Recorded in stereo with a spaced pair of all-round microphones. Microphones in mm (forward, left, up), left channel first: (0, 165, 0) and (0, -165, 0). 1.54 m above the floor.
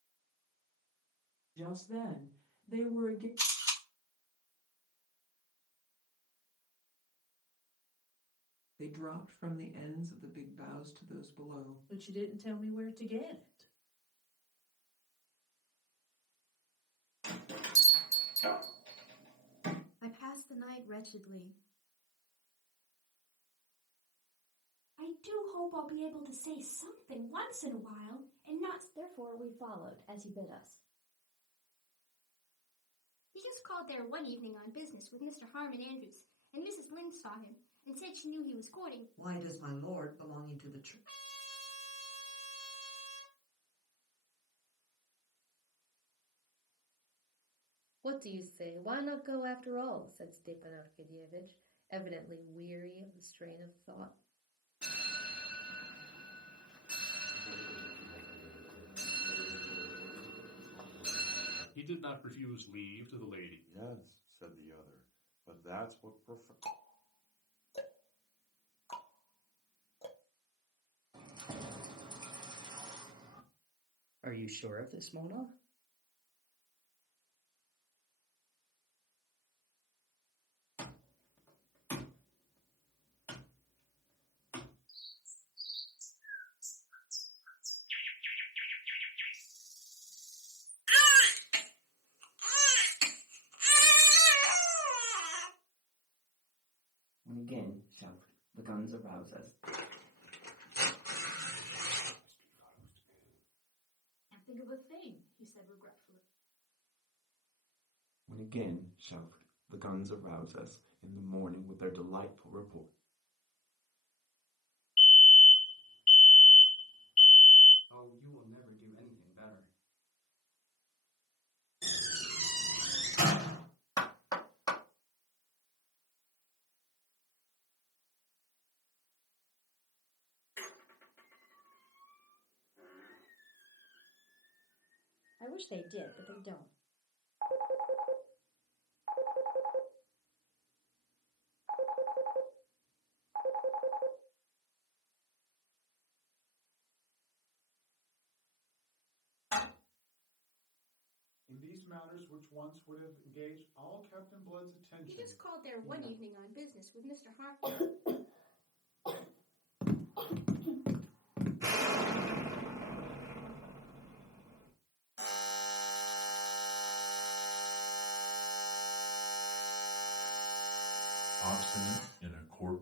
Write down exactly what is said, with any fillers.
Just then, they were again. They dropped from the ends of the big boughs to those below. But you didn't tell me where to get it. I passed the night wretchedly. I do hope I'll be able to say something once in a while, and not... Therefore we followed, as you bid us. He just called there one evening on business with Mister Harmon Andrews, and Missus Lynn saw him, and said she knew he was courting. Why does my lord, belonging to the church... What do you say? Why not go after all? Said Stepan Arkadyevich, evidently weary of the strain of thought. He did not refuse leave to the lady. Yes, said the other, but that's what prefer... Are you sure of this, Mona? And again shouted, the guns arouse us. Can't think of a thing, he said regretfully. When again shouted, the guns arouse us in the morning with their delightful report. Oh, you will never do anything better. I wish they did, but they don't. In these matters which once would have engaged all Captain Blood's attention... He just called there one yeah. evening on business with Mister Harper. Obstinate in a court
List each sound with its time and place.
1.6 s a woman speaking: 10° right (ahead or behind), 1.3 m; by 3.3 s 5° left (ahead or behind), 2 m
3.4 s a camera shutter: 10° right (ahead or behind), 2 m
8.8 s a woman speaking: 30° right (ahead or behind), 1.8 m
11.9 s a woman speaking: centre (ahead or behind), 2.5 m
17.2 s a bell: 40° right (ahead or behind), 1.2 m
20.0 s a woman speaking: 50° left (ahead or behind), 0.7 m
25.0 s a woman speaking: 55° right (ahead or behind), 1.1 m
28.9 s a woman speaking: 15° right (ahead or behind), 0.6 m
33.4 s a woman speaking: 50° left (ahead or behind), 0.7 m
39.2 s a woman speaking: 45° left (ahead or behind), 1.5 m
41.0 s a trumpet: 45° left (ahead or behind), 1.5 m
48.0 s a woman speaking: 25° right (ahead or behind), 0.7 m
54.8 s a bell: 5° right (ahead or behind), 1.1 m
61.8 s a man speaking: 60° left (ahead or behind), 1.0 m
63.7 s a man speaking: 10° right (ahead or behind), 1.0 m
66.6 s ticking: 20° left (ahead or behind), 0.7 m
71.1 s keys jangling: 15° right (ahead or behind), 0.7 m
74.2 s a man speaking: 30° right (ahead or behind), 0.6 m
80.8 s an alarm clock: 5° left (ahead or behind), 1.1 m
84.9 s a bird: centre (ahead or behind), 0.9 m
90.9 s a baby crying: 45° right (ahead or behind), 0.7 m
97.2 s a man speaking: 25° right (ahead or behind), 1.8 m
99.6 s tearing paper: 30° left (ahead or behind), 1.7 m
102.2 s whispering: 45° right (ahead or behind), 0.6 m
104.3 s a woman speaking: 70° left (ahead or behind), 1.1 m
108.3 s a man speaking: 65° right (ahead or behind), 0.9 m
115.0 s a fire alarm: 50° left (ahead or behind), 1.0 m
117.9 s a man speaking: 60° left (ahead or behind), 1.2 m
121.8 s a door slam: 25° left (ahead or behind), 2.5 m
124.0 s knocking: 10° left (ahead or behind), 1.1 m
130.6 s a squeak: 5° left (ahead or behind), 2 m
135.4 s a woman speaking: 15° left (ahead or behind), 0.6 m
137.4 s a phone ringing: 30° right (ahead or behind), 0.5 m
149.5 s dishes clattering: 5° left (ahead or behind), 2.5 m
151.5 s a man speaking: 15° left (ahead or behind), 2 m
155.1 s a woman speaking: 30° right (ahead or behind), 0.9 m
157.6 s a cough: 15° left (ahead or behind), 1.3 m
159.8 s tapping: 5° right (ahead or behind), 0.8 m
161.6 s an explosion: 10° right (ahead or behind), 1.0 m
165.2 s a buzzer: 30° left (ahead or behind), 0.9 m
171.4 s a man speaking: centre (ahead or behind), 2.5 m